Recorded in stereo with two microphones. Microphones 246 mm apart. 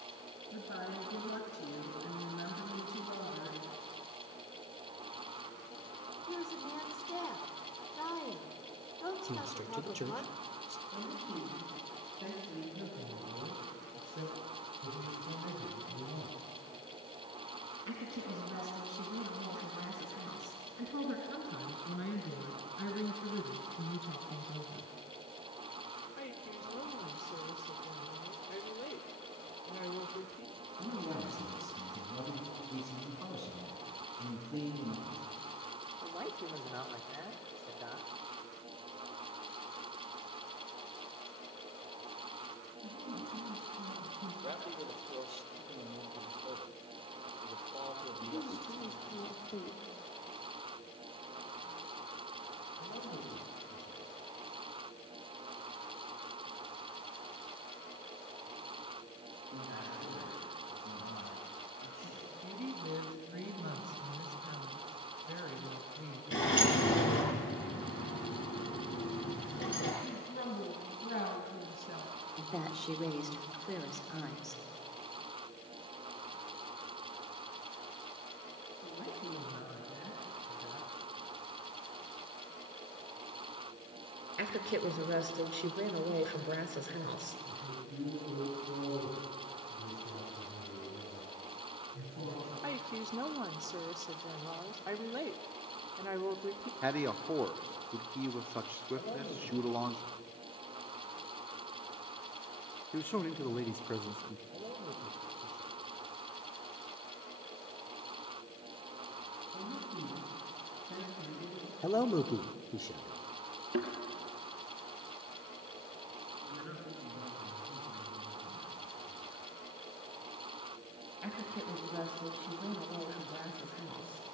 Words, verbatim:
Goodbye, good luck to you, and remember me to well, Bertie. Here's a man stabbed, dying. Don't you have to talk to blood? Thankfully, nothing will work, except if you fly him alone. I could keep his arrest if she went to Walter Brass's house. I told her sometimes when I am bored, I ring for Libby and we talk things over. I accuse no one, sir, said Benjamin. I relate, and I will repeat. In reality, this means that Libby is an impartial and clean mind. The white humans are not like that, said Doc. Rapidly with a force keeping the moon in focus. It would fall to the earth. Phoebe lived three months in this palace, very well pleased. She grumbled and growled to herself. At that she raised her clearest eyes. The white human's not like that, said Doc. After Kit was arrested, she ran away from Brass's house. I accuse no one, sir, said Danvers. I relate, and I will repeat. Had he a horse, would he with such swiftness shoot along? He was shown into the lady's presence and... Hello, Missus Bishop. Hello, Mookie, he shouted. You were not looking up for something important. After Kit was arrested, she ran away from Brass's house.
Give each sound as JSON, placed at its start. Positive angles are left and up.
{"t": 0.5, "sound": "a woman speaking", "side_deg": 70, "distance_m": 3.5}
{"t": 6.3, "sound": "a woman speaking", "side_deg": 15, "distance_m": 1.4}
{"t": 9.3, "sound": "a man speaking", "side_deg": -25, "distance_m": 0.9}
{"t": 10.9, "sound": "a man speaking", "side_deg": -10, "distance_m": 10.0}
{"t": 12.7, "sound": "a man speaking", "side_deg": -65, "distance_m": 2.5}
{"t": 17.9, "sound": "a woman speaking", "side_deg": -75, "distance_m": 4.0}
{"t": 21.3, "sound": "a woman speaking", "side_deg": 55, "distance_m": 4.0}
{"t": 26.2, "sound": "a woman speaking", "side_deg": 45, "distance_m": 1.1}
{"t": 30.8, "sound": "a man speaking", "side_deg": -15, "distance_m": 5.0}
{"t": 36.0, "sound": "a man speaking", "side_deg": -10, "distance_m": 1.1}
{"t": 42.8, "sound": "a woman speaking", "side_deg": -60, "distance_m": 4.0}
{"t": 44.4, "sound": "a man speaking", "side_deg": -25, "distance_m": 1.4}
{"t": 48.2, "sound": "a woman speaking", "side_deg": 30, "distance_m": 1.0}
{"t": 52.8, "sound": "a man speaking", "side_deg": 50, "distance_m": 3.0}
{"t": 59.5, "sound": "a man speaking", "side_deg": -65, "distance_m": 4.5}
{"t": 62.4, "sound": "a woman speaking", "side_deg": -45, "distance_m": 2.5}
{"t": 66.3, "sound": "a sliding door", "side_deg": 55, "distance_m": 3.5}
{"t": 70.0, "sound": "a woman speaking", "side_deg": 40, "distance_m": 2.5}
{"t": 72.4, "sound": "a woman speaking", "side_deg": 0, "distance_m": 1.5}
{"t": 78.8, "sound": "a man speaking", "side_deg": 50, "distance_m": 4.5}
{"t": 84.4, "sound": "a woman speaking", "side_deg": -45, "distance_m": 1.5}
{"t": 87.5, "sound": "a man speaking", "side_deg": -75, "distance_m": 3.5}
{"t": 92.6, "sound": "a woman speaking", "side_deg": -15, "distance_m": 0.7}
{"t": 96.8, "sound": "a man speaking", "side_deg": -10, "distance_m": 0.7}
{"t": 99.0, "sound": "a man speaking", "side_deg": 40, "distance_m": 2.0}
{"t": 102.9, "sound": "a man speaking", "side_deg": 10, "distance_m": 0.7}
{"t": 104.5, "sound": "a man speaking", "side_deg": -25, "distance_m": 1.5}
{"t": 109.5, "sound": "a man speaking", "side_deg": -35, "distance_m": 3.5}
{"t": 111.8, "sound": "a man speaking", "side_deg": 15, "distance_m": 0.7}
{"t": 113.7, "sound": "a thud", "side_deg": -75, "distance_m": 3.0}
{"t": 116.5, "sound": "a man speaking", "side_deg": -70, "distance_m": 5.5}
{"t": 121.2, "sound": "a woman speaking", "side_deg": -5, "distance_m": 2.5}